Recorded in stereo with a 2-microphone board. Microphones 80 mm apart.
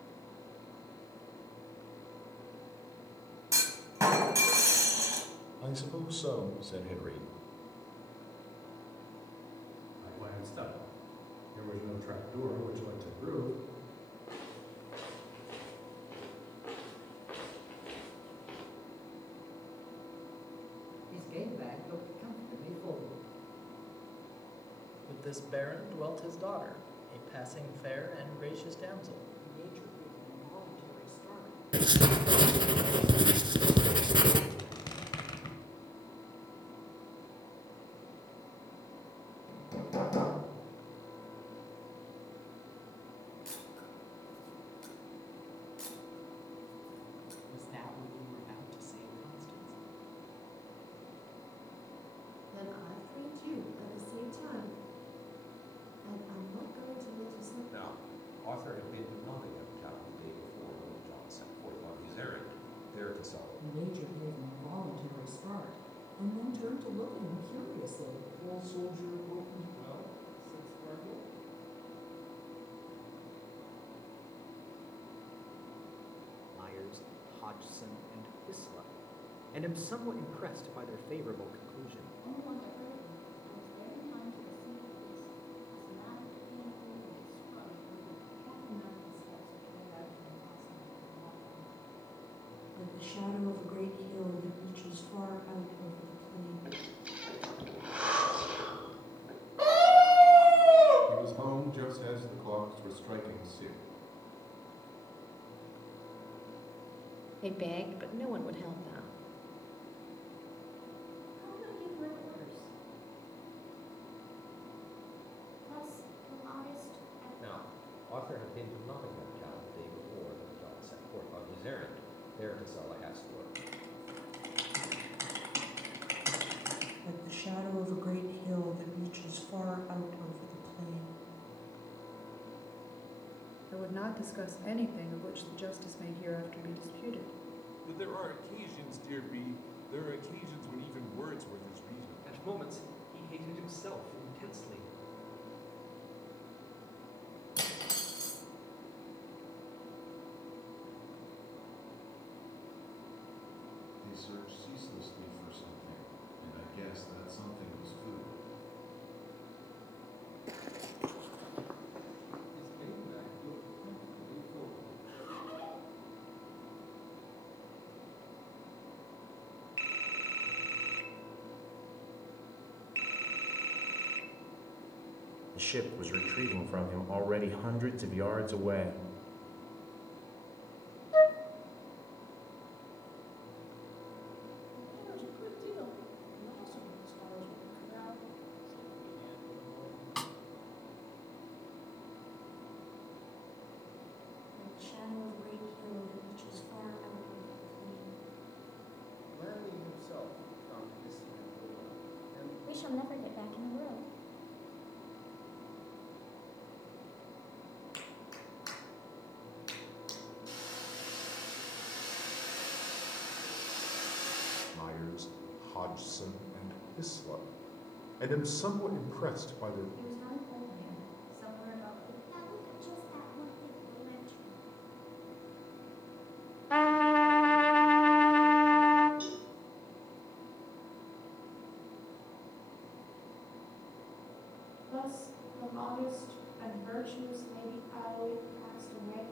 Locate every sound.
3.5 s a clunk: 40° right (ahead or behind), 1.7 m
5.6 s a man speaking: centre (ahead or behind), 1.6 m
10.0 s a man speaking: 55° right (ahead or behind), 3.5 m
14.3 s footsteps: 35° left (ahead or behind), 5.5 m; by 18.7 s 10° left (ahead or behind), 3.5 m
21.1 s a man speaking: 20° right (ahead or behind), 5 m
25.1 s a man speaking: 5° right (ahead or behind), 1.4 m
29.4 s a woman speaking: 15° left (ahead or behind), 1.6 m
31.7 s writing: 80° right, 0.9 m
34.5 s a squeak: 60° left (ahead or behind), 1.2 m
39.5 s hammering: 50° left (ahead or behind), 3 m
43.5 s a camera shutter: 5° left (ahead or behind), 6 m
47.5 s a woman speaking: 5° right (ahead or behind), 2.5 m
52.5 s a woman speaking: 35° right (ahead or behind), 3.5 m
57.7 s a man speaking: 35° left (ahead or behind), 2 m
63.6 s a woman speaking: 70° right (ahead or behind), 2.5 m
68.3 s a man speaking: 30° left (ahead or behind), 5.5 m
69.7 s a man speaking: 15° left (ahead or behind), 6 m
76.5 s a man speaking: 15° right (ahead or behind), 0.8 m
82.2 s a woman speaking: 60° left (ahead or behind), 3.5 m
88.3 s a woman speaking: 20° left (ahead or behind), 7 m
92.8 s a woman speaking: 20° left (ahead or behind), 4.5 m
96.7 s breathing: 15° right (ahead or behind), 1.9 m
99.6 s a scream: 25° right (ahead or behind), 4.5 m
101.1 s a man speaking: 65° right (ahead or behind), 2.5 m
107.4 s a woman speaking: 10° left (ahead or behind), 1.3 m
111.4 s a woman speaking: 15° right (ahead or behind), 2.5 m
115.7 s a woman speaking: 5° right (ahead or behind), 4.5 m
117.4 s a man speaking: 15° left (ahead or behind), 1.2 m
123.5 s writing: 35° right (ahead or behind), 1.6 m
127.0 s a woman speaking: 30° right (ahead or behind), 2.5 m
133.7 s a woman speaking: 25° left (ahead or behind), 1.3 m
137.9 s a man speaking: 35° left (ahead or behind), 1.1 m
142.2 s a man speaking: 15° left (ahead or behind), 1.6 m
147.6 s cutlery clinking: 55° left (ahead or behind), 1.3 m
154.0 s a man speaking: 75° left (ahead or behind), 4 m
160.5 s running footsteps: 40° right (ahead or behind), 0.5 m; by 162.4 s 10° right (ahead or behind), 2 m
162.5 s a man speaking: 70° left (ahead or behind), 3.5 m
165.0 s laughter: 25° left (ahead or behind), 4 m
169.8 s a phone ringing: 40° right (ahead or behind), 0.6 m
175.6 s a man speaking: 30° right (ahead or behind), 1.1 m
181.1 s a flute: 60° left (ahead or behind), 0.5 m
184.8 s a man speaking: 55° left (ahead or behind), 2.5 m
190.2 s a snare drum: 5° left (ahead or behind), 0.6 m
194.6 s a woman speaking: 5° left (ahead or behind), 3.5 m
199.3 s a man speaking: 45° left (ahead or behind), 1.6 m
202.7 s a woman speaking: 40° left (ahead or behind), 1.6 m
207.9 s a clap: 45° left (ahead or behind), 4 m
210.5 s hammering: 55° left (ahead or behind), 4.5 m
214.7 s a man speaking: 45° left (ahead or behind), 1.3 m
220.0 s a woman speaking: 30° right (ahead or behind), 4 m
222.3 s a woman speaking: 75° left (ahead or behind), 4 m
226.7 s a trumpet: 20° left (ahead or behind), 0.7 m
229.2 s a cowbell: 20° right (ahead or behind), 2.5 m
234.9 s a woman speaking: 20° left (ahead or behind), 4.5 m